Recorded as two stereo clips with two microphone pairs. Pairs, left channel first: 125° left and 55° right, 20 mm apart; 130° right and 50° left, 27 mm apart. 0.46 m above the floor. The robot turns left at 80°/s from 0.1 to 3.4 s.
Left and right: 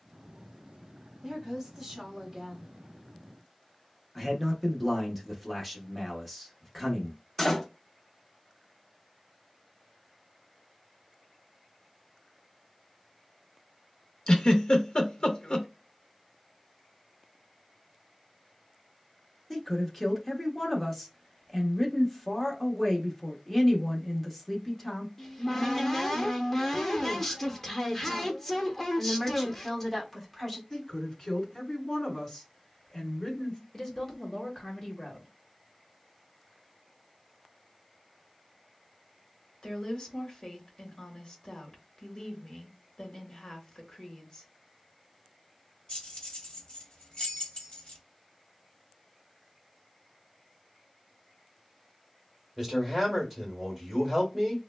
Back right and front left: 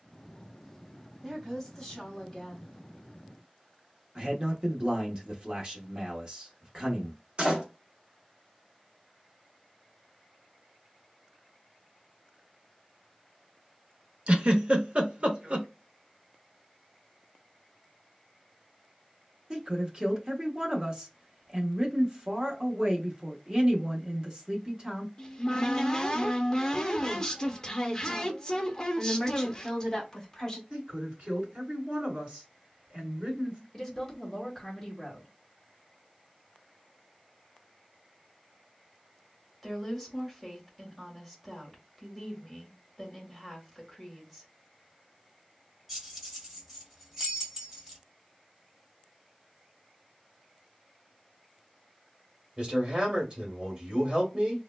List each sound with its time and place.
1.2 s a woman speaking: 40° right, 1.3 m; by 2.7 s 160° right, 1.3 m
4.2 s a man speaking: 30° left, 0.8 m
7.4 s a door slam: 50° left, 0.9 m
14.3 s a giggle: 85° left, 0.6 m
19.5 s a woman speaking: 45° left, 0.8 m
25.2 s a cupboard door: straight behind, 0.5 m
29.0 s a woman speaking: 155° right, 1.1 m
30.7 s a woman speaking: 85° left, 1.7 m
33.7 s a woman speaking: 160° left, 1.0 m
39.6 s a woman speaking: 140° left, 1.1 m
45.9 s keys jangling: 125° left, 1.3 m
52.6 s a man speaking: 5° left, 1.2 m